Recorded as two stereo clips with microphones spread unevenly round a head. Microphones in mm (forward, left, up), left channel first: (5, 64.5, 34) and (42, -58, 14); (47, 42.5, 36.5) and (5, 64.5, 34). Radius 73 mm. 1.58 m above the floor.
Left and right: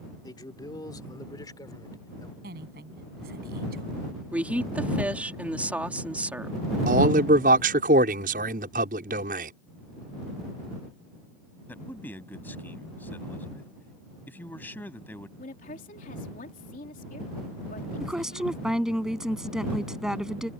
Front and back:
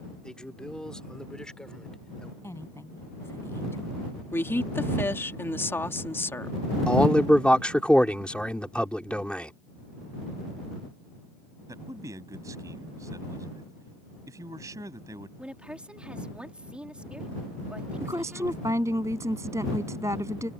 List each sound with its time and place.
0.2 s a man speaking: 45° left
2.4 s a woman speaking: 90° right
4.3 s a woman speaking: 10° left
6.9 s a man speaking: 105° right
11.7 s a man speaking: 175° right
15.4 s a woman speaking: 85° left
18.0 s a woman speaking: 160° right